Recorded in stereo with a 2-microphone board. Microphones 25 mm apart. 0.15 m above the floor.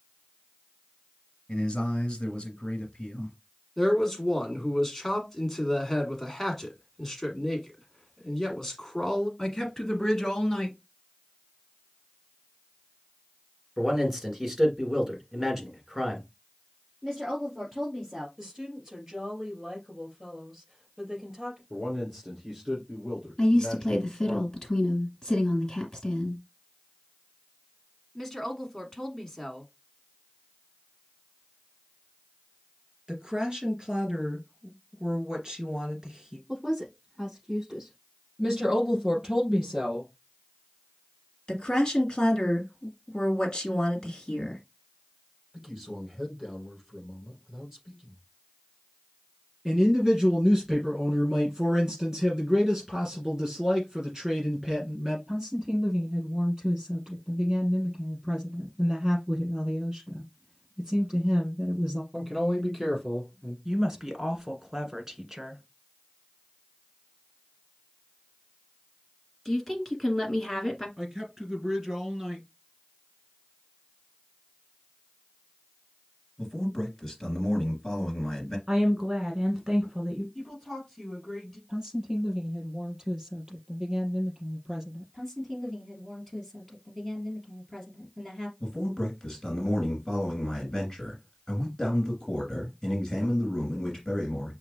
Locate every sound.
1.5 s a man speaking: 45° left (ahead or behind), 2.0 m
3.8 s a man speaking: 20° left (ahead or behind), 1.3 m
9.4 s a man speaking: 10° left (ahead or behind), 1.6 m
13.8 s a man speaking: 5° right (ahead or behind), 2 m
17.0 s a woman speaking: 10° right (ahead or behind), 2.5 m
18.4 s a woman speaking: 20° right (ahead or behind), 2.5 m
21.7 s a man speaking: 10° right (ahead or behind), 3 m
23.4 s a woman speaking: 25° left (ahead or behind), 1.8 m
28.1 s a woman speaking: 20° left (ahead or behind), 1.1 m
33.1 s a woman speaking: 35° right (ahead or behind), 2 m
36.5 s a woman speaking: 25° right (ahead or behind), 4 m
38.4 s a woman speaking: 30° right (ahead or behind), 4 m
41.5 s a woman speaking: 35° left (ahead or behind), 2.0 m
45.5 s a man speaking: 15° right (ahead or behind), 4.5 m
49.6 s a man speaking: 30° right (ahead or behind), 2.5 m
55.3 s a woman speaking: 25° right (ahead or behind), 4 m
62.1 s a man speaking: centre (ahead or behind), 3.5 m
63.6 s a woman speaking: 20° right (ahead or behind), 1.3 m
69.5 s a woman speaking: 5° left (ahead or behind), 1.8 m
71.0 s a man speaking: 25° right (ahead or behind), 2 m
76.4 s a man speaking: 15° left (ahead or behind), 2.5 m
78.7 s a woman speaking: 25° right (ahead or behind), 1.2 m
80.3 s a woman speaking: centre (ahead or behind), 3 m
81.7 s a woman speaking: 30° right (ahead or behind), 4 m
85.1 s a woman speaking: 5° left (ahead or behind), 3 m
88.6 s a man speaking: 25° left (ahead or behind), 2 m